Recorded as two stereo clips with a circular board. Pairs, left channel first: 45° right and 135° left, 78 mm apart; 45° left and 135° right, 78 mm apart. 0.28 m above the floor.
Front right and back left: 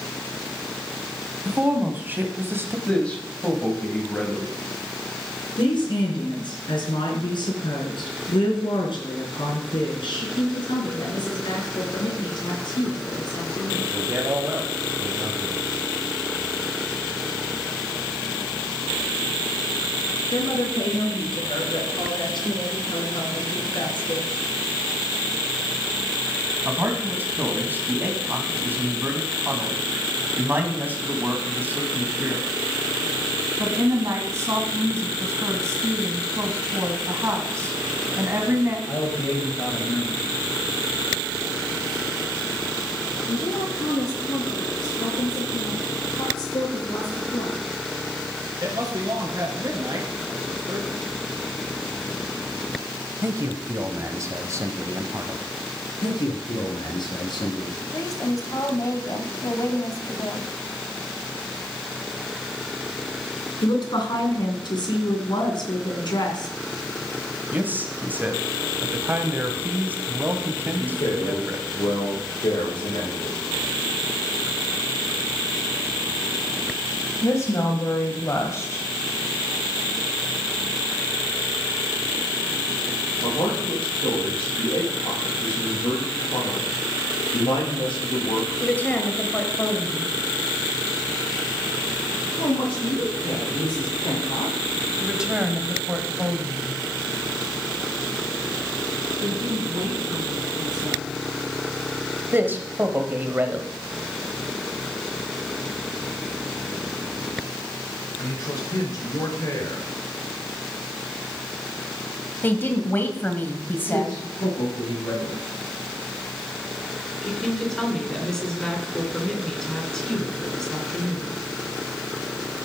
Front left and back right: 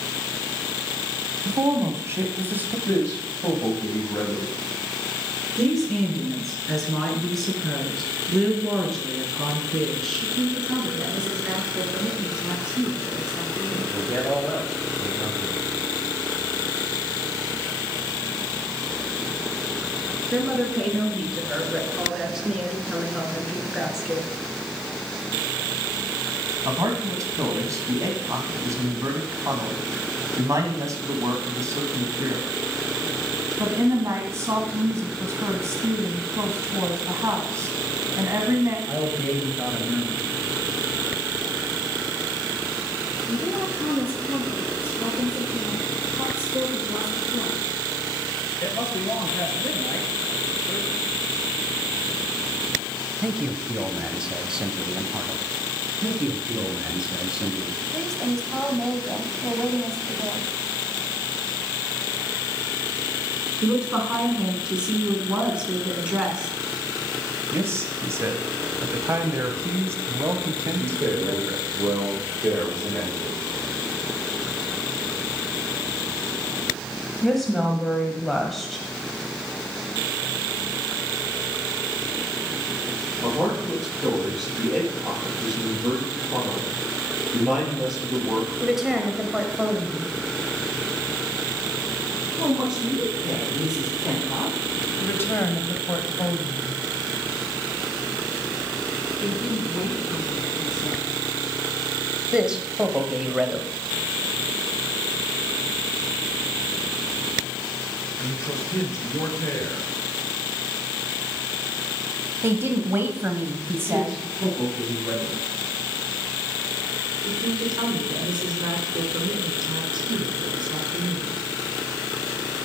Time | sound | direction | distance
1.4 | a woman speaking | 160° right | 1.8 m
2.9 | a man speaking | 25° left | 1.9 m
5.6 | a woman speaking | 40° right | 4 m
10.2 | a woman speaking | 60° right | 4 m
13.9 | a man speaking | 115° left | 1.9 m
20.3 | a woman speaking | 50° right | 3.5 m
26.6 | a man speaking | 165° right | 2.5 m
33.6 | a woman speaking | straight behind | 2.5 m
38.9 | a man speaking | 50° right | 1.6 m
43.3 | a woman speaking | 70° right | 7 m
48.6 | a man speaking | 95° left | 4 m
53.2 | a man speaking | 150° left | 1.2 m
56.0 | a man speaking | 55° right | 2.5 m
57.8 | a woman speaking | 40° right | 1.7 m
63.6 | a woman speaking | 60° right | 3 m
67.5 | a man speaking | 170° right | 1.2 m
70.7 | a man speaking | 55° right | 7 m
77.2 | a woman speaking | 40° right | 1.2 m
83.2 | a man speaking | 50° right | 6.5 m
88.6 | a woman speaking | 60° right | 1.3 m
92.4 | a man speaking | 50° right | 7 m
95.0 | a woman speaking | 65° left | 1.6 m
99.2 | a woman speaking | 135° left | 2.5 m
102.3 | a man speaking | 155° left | 1.2 m
108.2 | a man speaking | 10° right | 3.5 m
112.4 | a woman speaking | 95° right | 1.4 m
113.9 | a man speaking | 30° right | 5.5 m
117.2 | a woman speaking | 125° right | 2.5 m